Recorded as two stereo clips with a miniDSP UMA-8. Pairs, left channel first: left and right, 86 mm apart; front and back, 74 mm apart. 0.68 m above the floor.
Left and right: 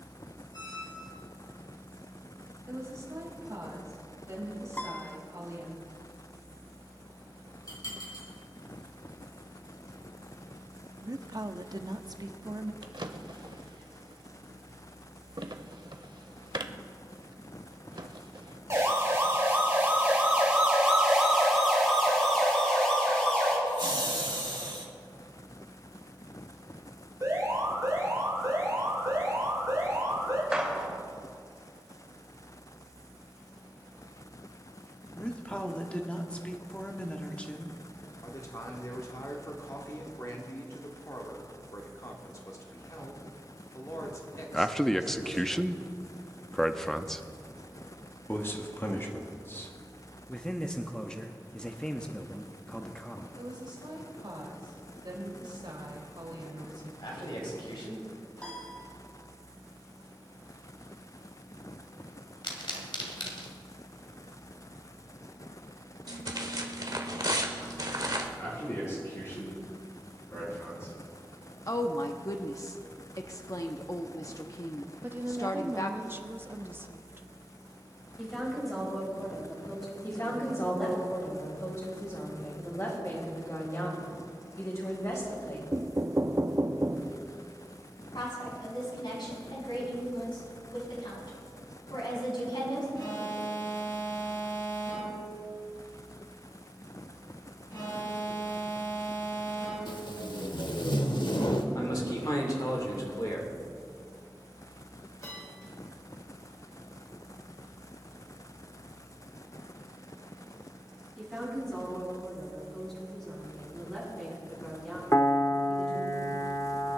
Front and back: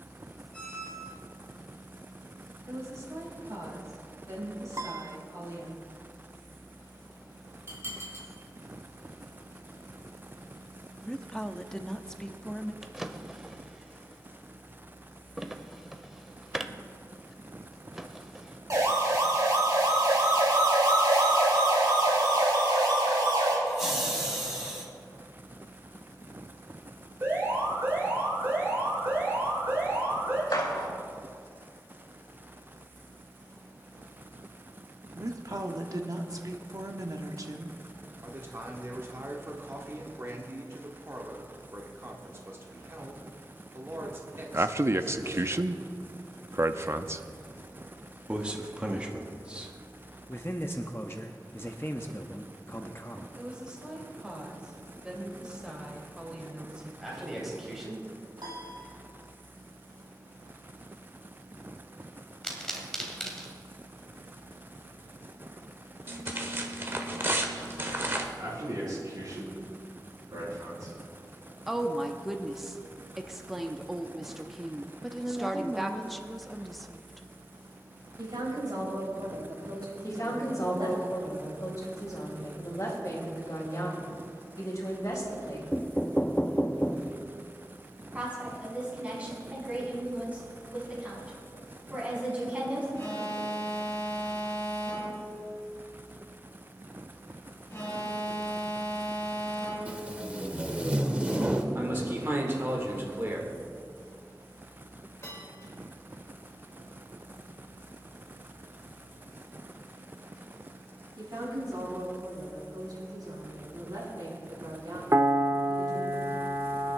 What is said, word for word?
There was a slight pause, then with a sigh, Polly ended. Ruth Powlett did not speak for a minute. Ruth Powlett did not speak for a minute or two. By the time they retired for coffee and brandy to the parlor where the conference was to be held, the Lord's ex- After the execution? Cried Franz. Voice of punishments. Within this enclosure is a famous building called the Common. There was a slight pause, then with a sigh, Pollyanna resumed. After the execution? The execution, cried Franz. Oh my goodness, exclaimed old Mister King, but in starting back she was undeceived. He found Gonzalo he found Gonzalo opposed with his arm with the left bank of the Guardiano, either to invest the plate. Prospect of this connection had great influence with the Count, for as the Duke had noted, my intelligence clear. He found Gonzalo opposed with his arm, the left bank of the Guardiano.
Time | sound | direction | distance
0.5 | a squeak | 80° right | 4 m
2.7 | a woman speaking | 140° right | 4.5 m
4.7 | a piano | 150° left | 0.8 m
7.7 | dishes clattering | 130° left | 5.5 m
11.0 | a woman speaking | 80° right | 0.7 m
12.8 | a drawer | 95° right | 0.7 m
18.7 | a siren | 140° right | 3 m
23.7 | laughter | 95° right | 4 m
27.2 | an alarm | 130° right | 4 m
30.5 | a gunshot | 10° right | 2.5 m
35.1 | a woman speaking | 160° left | 1.2 m
38.2 | a man speaking | 130° left | 1.6 m
44.5 | a man speaking | 170° left | 0.6 m
48.3 | a man speaking | 120° left | 1.3 m
50.3 | a man speaking | 20° left | 0.7 m
53.4 | a woman speaking | 105° right | 3.5 m
57.0 | a man speaking | 95° left | 4 m
58.4 | a piano | 165° left | 3.5 m
62.4 | a pop | 80° left | 2 m
66.1 | tearing paper | 125° right | 1.4 m
68.4 | a man speaking | 140° left | 6 m
71.7 | a woman speaking | 95° left | 0.6 m
75.0 | a woman speaking | 90° right | 0.8 m
78.2 | a woman speaking | straight behind | 4.5 m
80.0 | a woman speaking | 40° left | 3.5 m
85.7 | knocking | 60° right | 0.6 m
88.0 | a woman speaking | 110° left | 5 m
93.0 | an alarm | 60° left | 5.5 m
99.9 | tape being pulled | 105° left | 0.9 m
101.8 | a man speaking | 125° left | 2.5 m
105.2 | a bell | 45° left | 3.5 m
111.2 | a woman speaking | 175° left | 6 m
115.1 | a piano | 140° left | 1.1 m